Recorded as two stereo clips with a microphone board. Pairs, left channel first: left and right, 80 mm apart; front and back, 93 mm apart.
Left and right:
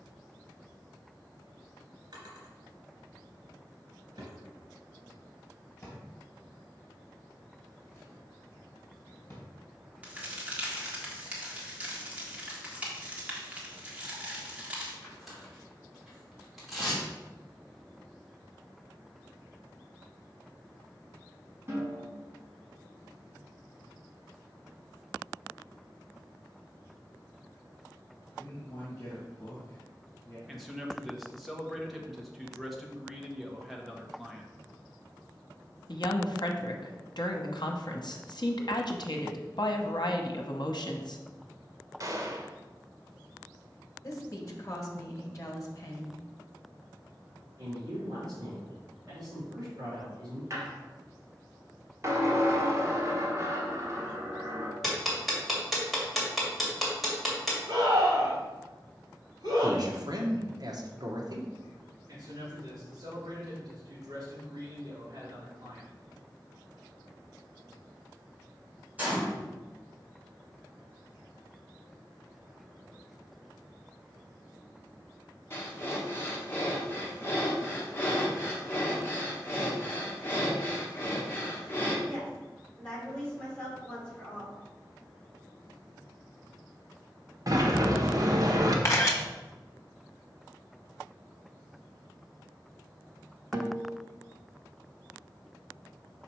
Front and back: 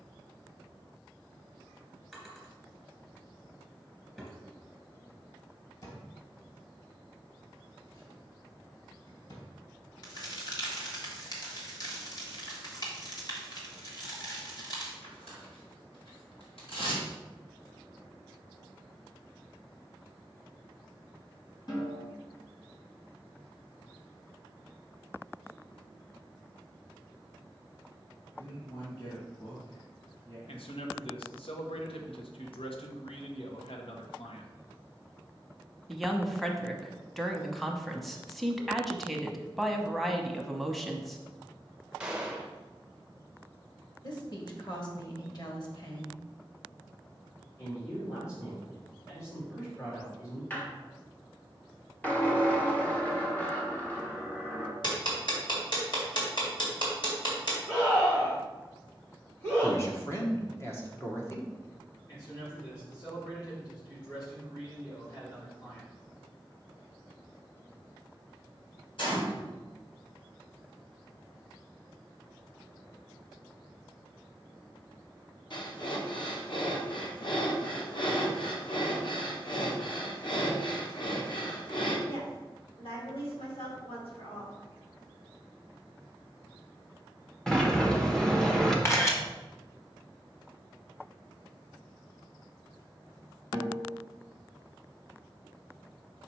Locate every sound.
2.1 s a drawer: 85° right, 2.5 m
5.8 s a drawer: 30° left, 2.5 m
10.0 s a crack: 20° right, 1.6 m
15.0 s tearing paper: 5° right, 2.5 m
21.7 s a snare drum: 35° right, 3 m
28.4 s a man speaking: 40° left, 1.8 m
30.5 s a man speaking: straight ahead, 1.2 m
35.9 s a woman speaking: 90° left, 1.0 m
42.0 s a gunshot: 105° right, 0.9 m
44.0 s a woman speaking: 40° left, 1.5 m
47.6 s a man speaking: 55° right, 3.5 m
50.5 s a squeak: 65° right, 1.4 m
54.8 s ticking: straight ahead, 2 m
57.7 s a scream: 65° right, 3.5 m
59.6 s a man speaking: 60° right, 1.2 m
62.1 s a man speaking: 45° right, 3 m
69.0 s a gunshot: 20° right, 3.5 m
75.5 s breathing: 30° left, 1.2 m
82.1 s a woman speaking: 10° left, 3 m
87.5 s a sliding door: 85° right, 1.0 m
88.8 s a camera shutter: 50° left, 1.1 m
93.5 s a guitar: 45° right, 1.0 m